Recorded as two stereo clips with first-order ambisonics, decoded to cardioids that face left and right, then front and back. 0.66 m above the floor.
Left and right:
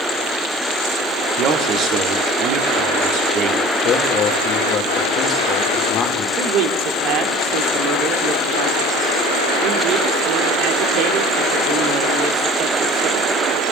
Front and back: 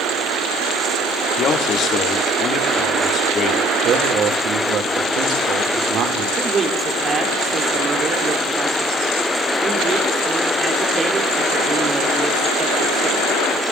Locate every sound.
1.4 s a man speaking: 45° right, 1.8 m
3.8 s a man speaking: 140° left, 2.5 m
6.4 s a man speaking: 115° right, 1.9 m